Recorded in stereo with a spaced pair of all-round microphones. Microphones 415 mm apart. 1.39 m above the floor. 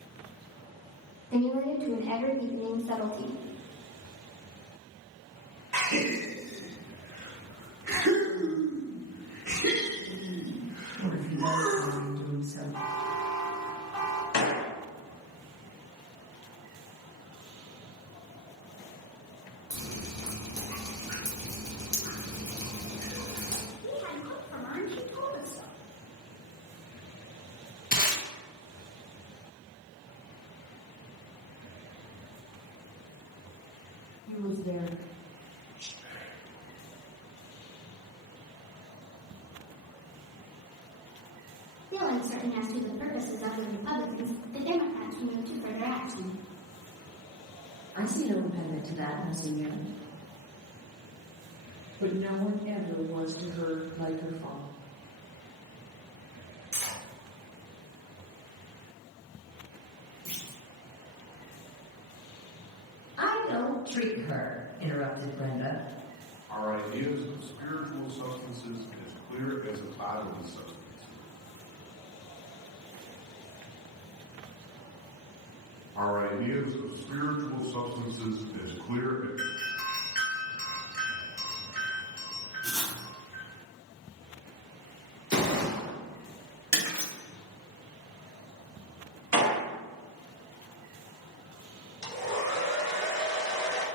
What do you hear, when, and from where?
1.3 s a woman speaking: 5° left (ahead or behind), 1.5 m
5.7 s a gasp: 40° right (ahead or behind), 1.8 m
11.0 s a woman speaking: 40° right (ahead or behind), 1.4 m
12.7 s a buzzer: 40° right (ahead or behind), 1.1 m
14.3 s a gunshot: 75° left (ahead or behind), 0.6 m
19.7 s dripping: 10° left (ahead or behind), 1.3 m
23.8 s a woman speaking: 45° left (ahead or behind), 0.7 m
27.9 s tape being pulled: 20° left (ahead or behind), 0.6 m
34.3 s a woman speaking: 45° left (ahead or behind), 1.1 m
36.0 s whispering: 30° right (ahead or behind), 1.9 m
41.9 s a woman speaking: 15° right (ahead or behind), 1.8 m
47.9 s a woman speaking: 20° left (ahead or behind), 1.2 m
52.0 s a woman speaking: 55° right (ahead or behind), 0.9 m
56.7 s cutlery clinking: 25° right (ahead or behind), 0.6 m
60.2 s a clunk: 50° right (ahead or behind), 0.8 m
63.2 s a woman speaking: 40° left (ahead or behind), 0.8 m
66.5 s a man speaking: 70° left (ahead or behind), 1.0 m
76.0 s a man speaking: 40° right (ahead or behind), 1.1 m
79.4 s a doorbell: 20° left (ahead or behind), 0.7 m
82.6 s writing: centre (ahead or behind), 0.7 m
85.3 s a gunshot: 30° left (ahead or behind), 1.3 m
86.7 s breaking glass: 60° right (ahead or behind), 1.6 m
89.3 s a gunshot: 40° right (ahead or behind), 1.7 m
92.0 s a hair dryer: 25° left (ahead or behind), 0.8 m